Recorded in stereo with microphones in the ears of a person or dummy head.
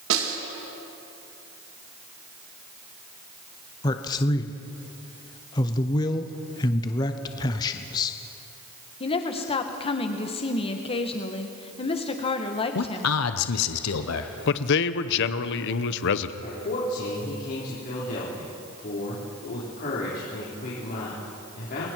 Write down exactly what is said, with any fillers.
Part three of the Will and Direct Passions. He never stopped coming to see me occasionally, and Mister Carter liked what him. What odds, Missus Dilber? But they were generally English residents. At fourteen, he came to Philadelphia for with courage and a quick mind, and found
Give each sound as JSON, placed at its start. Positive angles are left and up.
{"t": 0.1, "sound": "a snare drum", "side_deg": -80, "distance_m": 3.0}
{"t": 3.8, "sound": "a man speaking", "side_deg": 25, "distance_m": 0.8}
{"t": 9.0, "sound": "a woman speaking", "side_deg": 35, "distance_m": 1.6}
{"t": 12.8, "sound": "a man speaking", "side_deg": 80, "distance_m": 0.9}
{"t": 14.5, "sound": "a man speaking", "side_deg": 65, "distance_m": 1.0}
{"t": 16.4, "sound": "a man speaking", "side_deg": 50, "distance_m": 4.0}